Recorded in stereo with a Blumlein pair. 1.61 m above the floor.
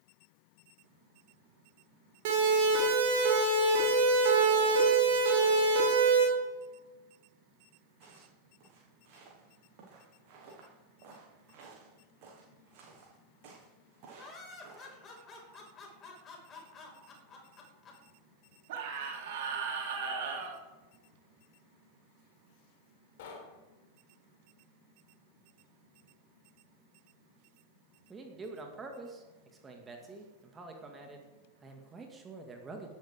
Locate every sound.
2.2 s a siren: 50° right, 4.5 m; by 6.2 s 70° right, 6.5 m
8.0 s footsteps: 45° right, 5.5 m
14.2 s laughter: 25° left, 5.5 m
18.7 s a scream: 55° right, 4 m
23.2 s knocking: 50° left, 4 m
28.1 s a man speaking: 20° right, 2 m